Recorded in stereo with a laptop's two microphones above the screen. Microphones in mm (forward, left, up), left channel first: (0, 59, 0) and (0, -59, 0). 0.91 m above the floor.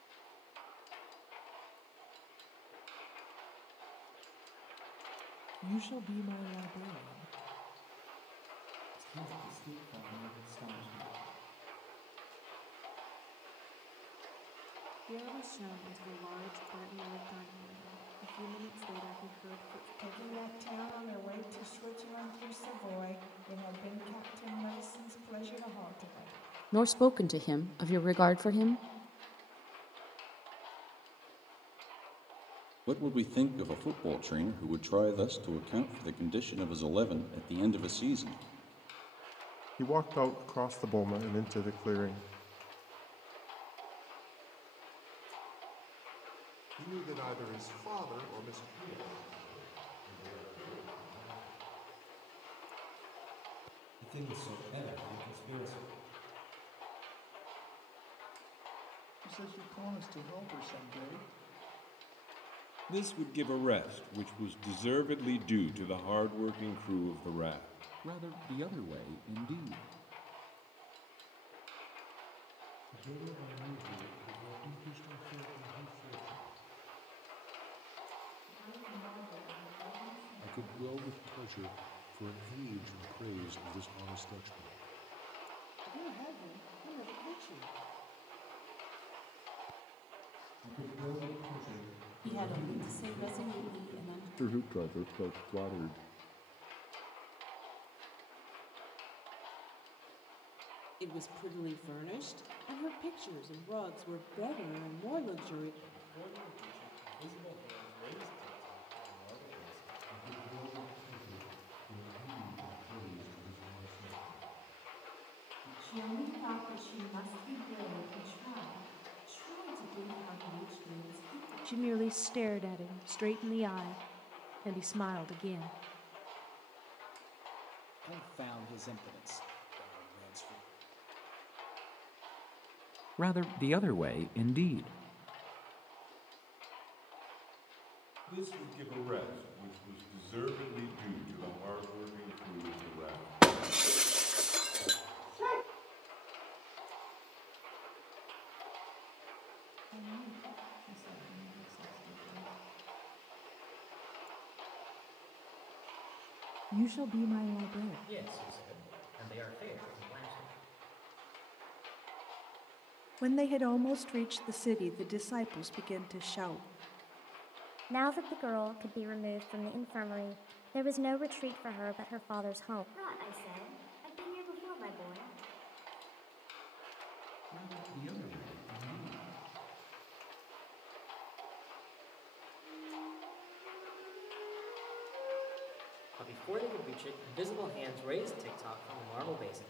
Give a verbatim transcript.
You shall be my librarian. Tears speak for me with astonishment. Hero was shown into the large, garden-like dining room. A few minutes later, he heard footsteps. Taking that town on their way to Switzerland through Savoy, it had been Captain Melison's pleasure to halt it. Nor spoken to him of your regard for him? What would we think of a football trainer who would try thus to account for the condition of his eleven at the end of a season? He walked out across the boma and into the clearing. He knew that either his father or Miss Peter. It didn't so evidently conspiracy. She says you promised to help her someday. This would give a rest, which was deservedly due to the hard-working crew of the raft. Rather, the other way, indeed. I could dwell with pleasure for an age in praise of this honest Dutchman. Dear heaven, I never pictured. I could dwell with pleasure. He had only to say resolutely and then... Her Hoopdriver felt flattered. It was prettily furnished, and her pictures and rugs were better and more luxurious. She only thought that she must be brave and try. Try to think how much things people. She merely stared at him, straight in the eye, and he smiled again. Confound his impudence, Ransford. Rather, the other way, indeed. This would give a rest, which was deservedly due to the hard-working crew of the raft. You shall be my librarian. Yes, he said, and they are fair and lasting. When they had almost reached the city, the disciples began to shout. Now that the girl could be removed from the infirmary, there was no retreat for her but her father's home. Not, I said. I've been here before, my boy. The other way. But before they could reach it, invisible hands raised Tick-Tock from the marble basin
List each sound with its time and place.
5.6 s a woman speaking: 60° left (ahead or behind), 1.1 m
8.9 s a man speaking: 35° right (ahead or behind), 5 m
15.1 s a woman speaking: 20° right (ahead or behind), 1.7 m
20.0 s a woman speaking: 60° left (ahead or behind), 4.5 m
26.7 s a woman speaking: 30° left (ahead or behind), 0.6 m
32.9 s a man speaking: 50° right (ahead or behind), 1.3 m
39.8 s a man speaking: 25° left (ahead or behind), 0.6 m
46.8 s a man speaking: 30° right (ahead or behind), 2.5 m
48.8 s a man speaking: 25° left (ahead or behind), 7.5 m
54.0 s a man speaking: 55° right (ahead or behind), 6 m
59.2 s a man speaking: 40° left (ahead or behind), 1.9 m
62.9 s a man speaking: 70° left (ahead or behind), 1.0 m
68.0 s a man speaking: 40° right (ahead or behind), 1.0 m
72.9 s a man speaking: 70° right (ahead or behind), 5 m
78.5 s a woman speaking: 10° left (ahead or behind), 9.5 m
80.4 s a man speaking: 50° right (ahead or behind), 1.7 m
85.9 s a man speaking: 60° left (ahead or behind), 2 m
90.6 s a man speaking: 35° right (ahead or behind), 5.5 m
92.2 s a woman speaking: 50° left (ahead or behind), 5 m
94.4 s a man speaking: 40° left (ahead or behind), 0.6 m
101.0 s a woman speaking: 50° left (ahead or behind), 2.5 m
105.8 s a man speaking: 75° left (ahead or behind), 5 m
110.1 s a man speaking: 50° left (ahead or behind), 8 m
115.8 s a woman speaking: 55° left (ahead or behind), 8 m
121.7 s a woman speaking: 5° right (ahead or behind), 0.7 m
128.0 s a man speaking: 60° left (ahead or behind), 1.5 m
133.2 s a man speaking: 15° left (ahead or behind), 0.6 m
138.3 s a man speaking: 15° right (ahead or behind), 5 m
143.4 s breaking glass: 5° right (ahead or behind), 0.5 m
149.9 s a woman speaking: 70° right (ahead or behind), 6.5 m
156.7 s a woman speaking: 25° right (ahead or behind), 1.1 m
158.1 s a man speaking: 15° left (ahead or behind), 4.5 m
163.2 s a woman speaking: centre (ahead or behind), 1.2 m
167.9 s a woman speaking: 20° right (ahead or behind), 0.5 m
172.9 s a woman speaking: 15° right (ahead or behind), 3.5 m
177.5 s a man speaking: 80° left, 8.5 m
182.6 s a flute: 50° right (ahead or behind), 6 m
186.2 s a man speaking: centre (ahead or behind), 2.5 m